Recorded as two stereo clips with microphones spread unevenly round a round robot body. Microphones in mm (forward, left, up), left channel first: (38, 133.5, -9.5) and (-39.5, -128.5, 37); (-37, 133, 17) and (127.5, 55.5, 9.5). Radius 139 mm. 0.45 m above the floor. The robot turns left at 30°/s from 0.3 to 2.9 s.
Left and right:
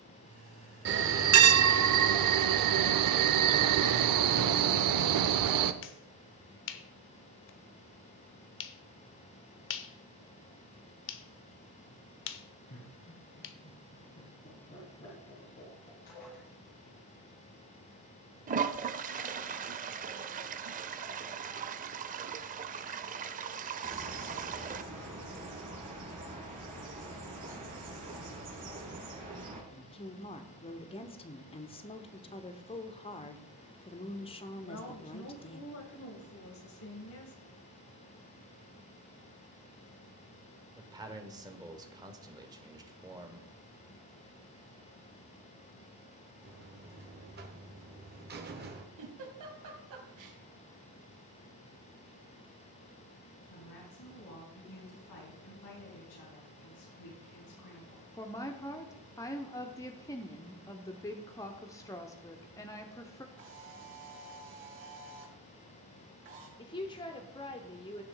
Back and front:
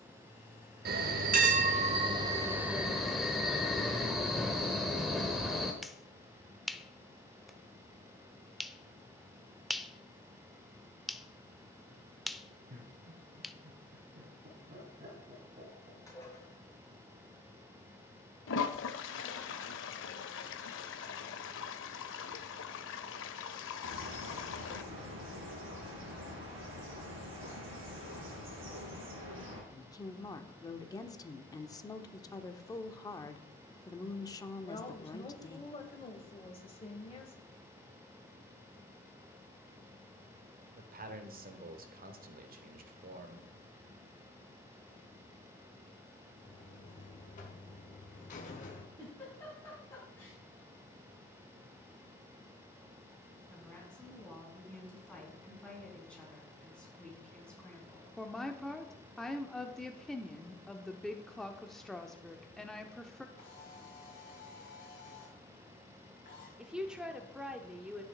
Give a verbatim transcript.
King Mark rode against him and smote each other full hard, for the moon shone as the bright day. The pattern symbols constantly changed form. Rats in the wall began to fight and bite at each other and squeak and scramble. For my part, I am of the opinion of the big clock of Strasbourg, and I prefer... If you try to bribe me, you would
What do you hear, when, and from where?
0.8 s a bell: 50° right, 0.8 m; by 5.7 s 115° right, 0.8 m
5.8 s a finger snap: 65° left, 0.8 m
12.7 s laughter: 15° left, 3.5 m
16.1 s dishes clattering: 85° left, 5 m
18.5 s a toilet flushing: 170° right, 0.5 m
23.8 s a bird: 45° right, 3.5 m
29.7 s a woman speaking: 100° left, 0.9 m
34.6 s a woman speaking: 100° left, 2.5 m
40.8 s a man speaking: 25° right, 1.3 m
46.4 s a buzzer: 160° right, 1.3 m
49.0 s a giggle: 125° right, 3 m
53.5 s a woman speaking: 70° left, 5 m
58.2 s a woman speaking: 65° left, 0.8 m
63.4 s a camera shutter: 155° right, 3 m
66.6 s a woman speaking: 50° left, 1.0 m